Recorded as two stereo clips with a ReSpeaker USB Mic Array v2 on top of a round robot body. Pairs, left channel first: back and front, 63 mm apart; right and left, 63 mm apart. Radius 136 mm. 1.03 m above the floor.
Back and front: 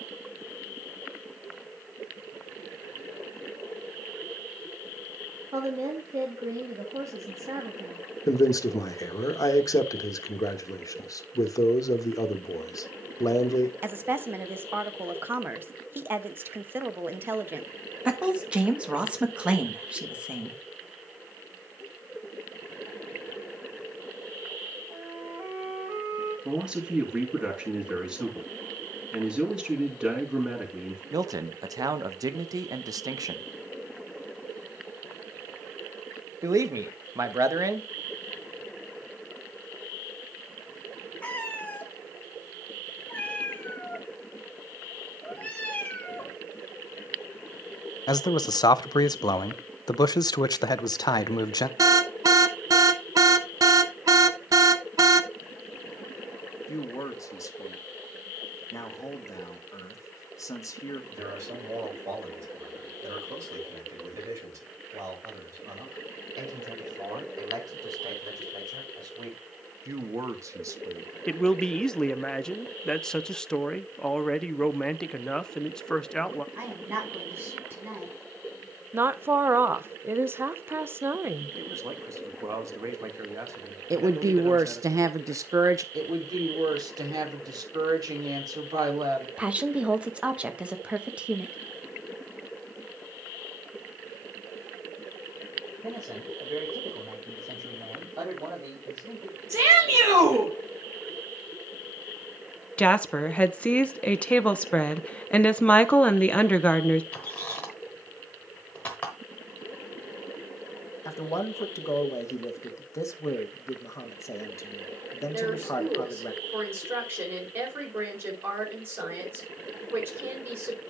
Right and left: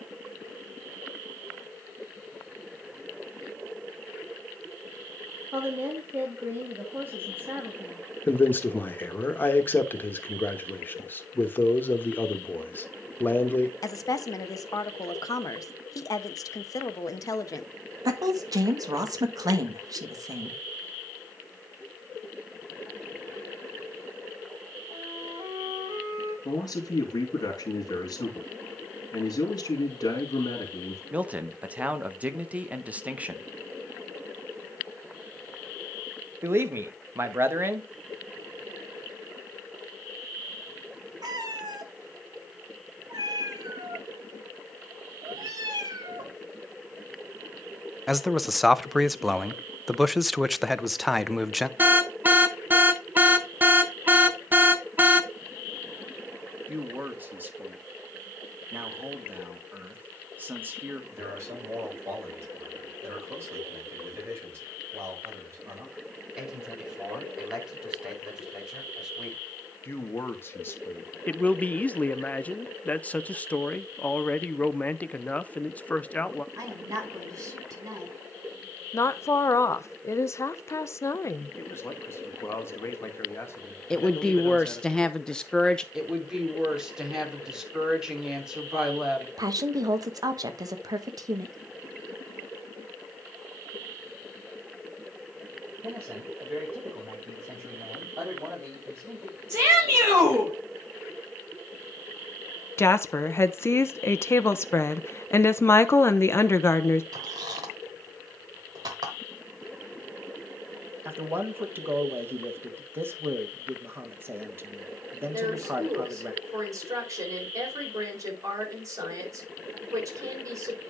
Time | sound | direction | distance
5.5 | a woman speaking | 35° left | 2 m
8.3 | a man speaking | 150° right | 1.2 m
13.8 | a woman speaking | 60° right | 1.1 m
18.1 | a woman speaking | 70° left | 2.0 m
24.9 | a flute | 55° left | 3.5 m
26.4 | a man speaking | 80° right | 3 m
31.1 | a man speaking | 20° left | 0.8 m
36.4 | a man speaking | 35° left | 1.0 m
41.2 | a cat meowing | 110° left | 1.1 m
48.1 | a man speaking | straight behind | 0.6 m
51.8 | an alarm | 25° left | 1.0 m
56.7 | a man speaking | 150° left | 1.7 m
61.1 | a man speaking | 40° left | 7 m
66.4 | a man speaking | 15° left | 5.5 m
69.8 | a man speaking | 35° right | 1.8 m
71.3 | a man speaking | 115° right | 0.8 m
76.5 | a woman speaking | 55° left | 5.5 m
78.9 | a woman speaking | 50° right | 0.7 m
81.6 | a man speaking | 40° right | 1.8 m
83.9 | a woman speaking | 15° right | 0.7 m
85.9 | a woman speaking | 10° left | 3.5 m
89.4 | a woman speaking | 70° left | 1.3 m
95.8 | a man speaking | 35° left | 5.5 m
99.5 | a shout | 40° left | 6 m
102.8 | a woman speaking | 120° right | 0.8 m
107.1 | a squeak | 110° left | 0.9 m
111.0 | a man speaking | 145° left | 1.5 m
115.3 | a woman speaking | 50° left | 4.5 m